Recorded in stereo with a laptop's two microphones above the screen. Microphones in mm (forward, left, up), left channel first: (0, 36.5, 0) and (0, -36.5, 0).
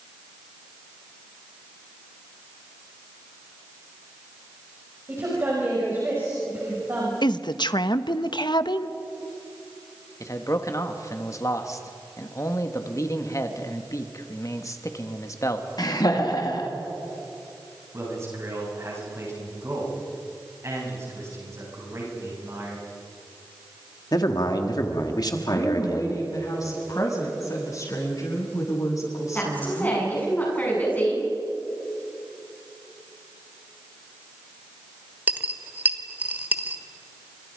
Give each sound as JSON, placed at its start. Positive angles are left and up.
{"t": 5.1, "sound": "a woman speaking", "side_deg": -30, "distance_m": 6.0}
{"t": 7.2, "sound": "a woman speaking", "side_deg": 75, "distance_m": 1.0}
{"t": 10.2, "sound": "a man speaking", "side_deg": 45, "distance_m": 2.0}
{"t": 15.8, "sound": "laughter", "side_deg": 65, "distance_m": 2.5}
{"t": 17.9, "sound": "a man speaking", "side_deg": -40, "distance_m": 8.5}
{"t": 24.1, "sound": "a man speaking", "side_deg": 60, "distance_m": 1.6}
{"t": 25.5, "sound": "a woman speaking", "side_deg": 45, "distance_m": 8.0}
{"t": 29.4, "sound": "a woman speaking", "side_deg": 25, "distance_m": 8.5}
{"t": 35.3, "sound": "a dropped coin", "side_deg": -20, "distance_m": 1.3}